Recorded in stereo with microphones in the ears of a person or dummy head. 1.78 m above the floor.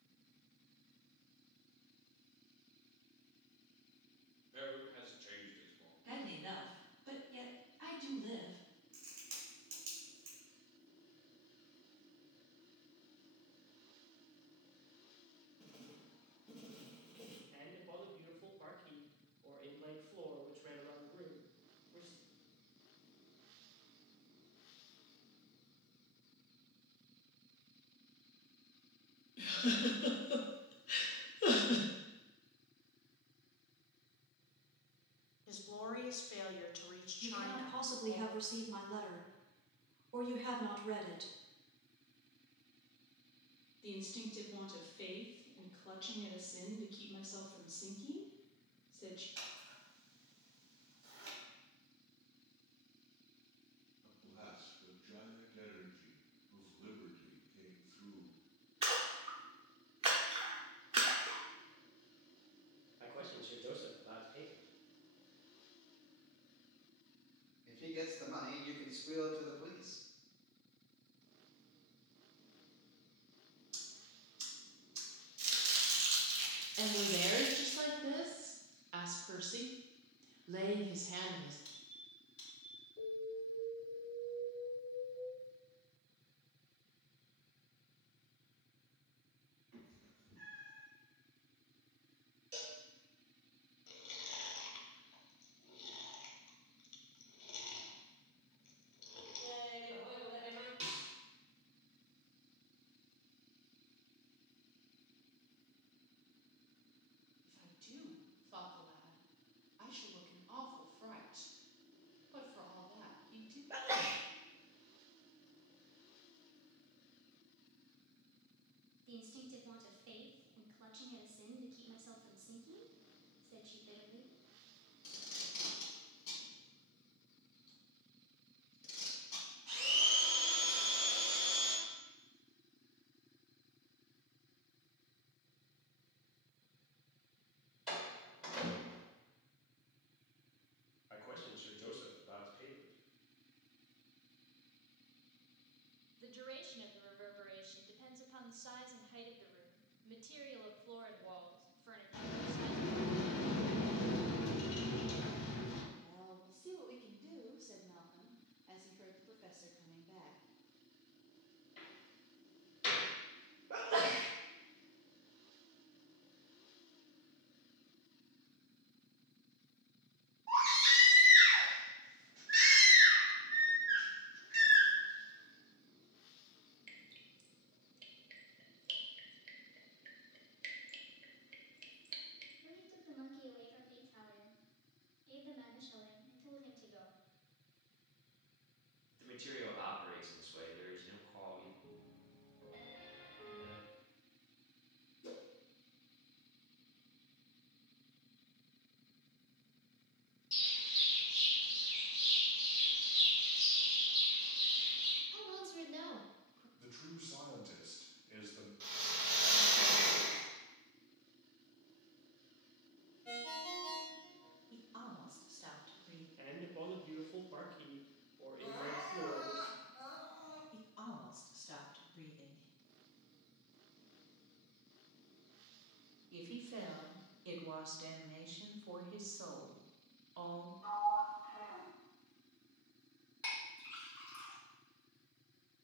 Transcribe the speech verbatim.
No, it hasn't changed its form. Badly enough, but yet I do live. And upon the beautiful parquet, or inlaid floor which ran around the room, were his glorious failure to reach China. You cannot possibly have received my letter, or you have not read it. The instinctive want of faith and clutching at a sin to keep myself from sinking? Said she. A blast of giant energy, of liberty came through. I questioned Sir Joseph about paper. If he gets the money, you can squeal to the police. And were theirs just like this? Asked Percy, laying his hand on his... thought the lad, I shall look an awful fright. But for all that, he did. The instinctive want of faith and clutching at a sin to keep myself from sinking, said she bitterly. I questioned Sir Joseph about the paper. The duration of the reverberation depends upon the size and height of the room, material of floor and walls, furniture. Well, we'll see what we can do, said Malcolm, as he heard the professor coming back. The material operates in this way. There is no quality. How long's it now? The true scientist is the... He almost stopped breathing. And upon the beautiful parquet, or in my floor. He almost stopped breathing. If he fell, it was damnation for his soul. All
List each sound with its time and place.
4.5 s a man speaking: 35° right (ahead or behind), 1.3 m
6.0 s a woman speaking: 60° right (ahead or behind), 1.9 m
8.9 s a crack: 80° right, 2.0 m
15.6 s writing: centre (ahead or behind), 1.1 m
17.5 s a man speaking: 40° right (ahead or behind), 1.0 m
29.4 s a giggle: 50° left (ahead or behind), 0.7 m
35.5 s a woman speaking: 70° left (ahead or behind), 0.6 m
37.2 s a woman speaking: 55° right (ahead or behind), 0.9 m
43.8 s a woman speaking: 30° left (ahead or behind), 0.9 m
49.4 s scissors: 80° right, 1.4 m
54.0 s a man speaking: 65° right (ahead or behind), 1.2 m
58.8 s a splash: 30° right (ahead or behind), 0.5 m
63.0 s a man speaking: 45° right (ahead or behind), 0.7 m
67.7 s a man speaking: 60° right (ahead or behind), 1.7 m
73.7 s ticking: 35° right (ahead or behind), 1.2 m
75.4 s chopping: 60° right (ahead or behind), 0.8 m
76.8 s a woman speaking: 55° right (ahead or behind), 0.5 m
81.7 s a squeak: 25° left (ahead or behind), 1.9 m
83.0 s an alarm: 60° left (ahead or behind), 1.0 m
89.7 s a cat meowing: 55° right (ahead or behind), 2.0 m
92.5 s a cowbell: 35° right (ahead or behind), 0.8 m
93.9 s chewing: 70° left (ahead or behind), 0.7 m
99.4 s laughter: 50° right (ahead or behind), 1.5 m
100.8 s a snare drum: 35° right (ahead or behind), 1.5 m
107.5 s a woman speaking: 35° right (ahead or behind), 1.2 m
113.7 s a sneeze: 20° right (ahead or behind), 0.5 m
119.1 s a woman speaking: 65° right (ahead or behind), 0.5 m
125.0 s tape being pulled: 50° left (ahead or behind), 1.6 m
129.7 s a blender: 35° right (ahead or behind), 1.7 m
137.9 s a door slam: centre (ahead or behind), 1.9 m
141.1 s a man speaking: 20° left (ahead or behind), 1.2 m
146.2 s a woman speaking: 70° right (ahead or behind), 0.6 m
152.1 s a sliding door: 75° left (ahead or behind), 0.8 m
155.9 s a woman speaking: 15° right (ahead or behind), 0.7 m
161.8 s a door slam: 35° left (ahead or behind), 1.7 m
163.7 s a sneeze: 85° right, 0.6 m
170.5 s a baby crying: 65° right (ahead or behind), 1.7 m
176.9 s dripping: 50° right (ahead or behind), 0.7 m
182.6 s a woman speaking: 85° right, 1.5 m
189.1 s a man speaking: 65° right (ahead or behind), 1.1 m
191.8 s a piano: 70° right (ahead or behind), 1.6 m
195.2 s a whoosh: 60° left (ahead or behind), 1.9 m
200.5 s a bird: 5° right (ahead or behind), 1.3 m
205.3 s a woman speaking: 45° right (ahead or behind), 0.9 m
206.8 s a man speaking: 35° right (ahead or behind), 1.3 m
208.8 s a whoosh: 50° right (ahead or behind), 1.3 m
213.2 s a ringtone: 5° left (ahead or behind), 1.7 m
214.7 s a woman speaking: 25° right (ahead or behind), 0.9 m
216.4 s a man speaking: 30° right (ahead or behind), 0.8 m
218.6 s crying: 20° left (ahead or behind), 1.2 m
220.7 s a woman speaking: 45° left (ahead or behind), 1.2 m
226.3 s a woman speaking: 70° right (ahead or behind), 0.8 m
230.8 s a sliding door: centre (ahead or behind), 1.4 m
233.4 s a clink: 15° left (ahead or behind), 1.9 m